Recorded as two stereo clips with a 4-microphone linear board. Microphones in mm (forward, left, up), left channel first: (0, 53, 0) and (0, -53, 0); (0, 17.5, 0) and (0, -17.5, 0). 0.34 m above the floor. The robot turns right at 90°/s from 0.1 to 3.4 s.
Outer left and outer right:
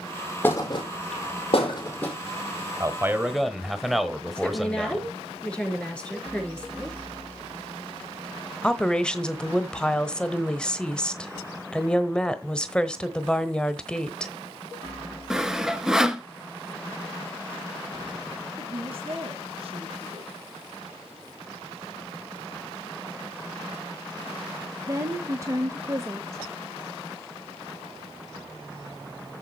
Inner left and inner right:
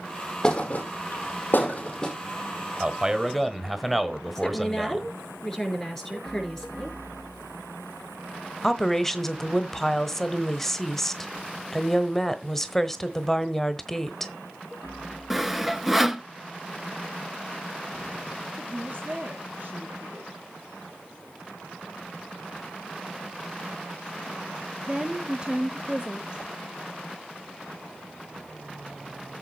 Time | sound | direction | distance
0.4 | a thud | 20° left (ahead or behind) | 5 m
2.8 | a man speaking | 55° right | 1.4 m
4.3 | a woman speaking | 10° left (ahead or behind) | 5 m
8.6 | a woman speaking | 10° left (ahead or behind) | 1.2 m
15.3 | sawing | 5° right (ahead or behind) | 0.8 m
18.6 | a woman speaking | 60° right (ahead or behind) | 5 m
24.9 | a woman speaking | 30° right (ahead or behind) | 1.0 m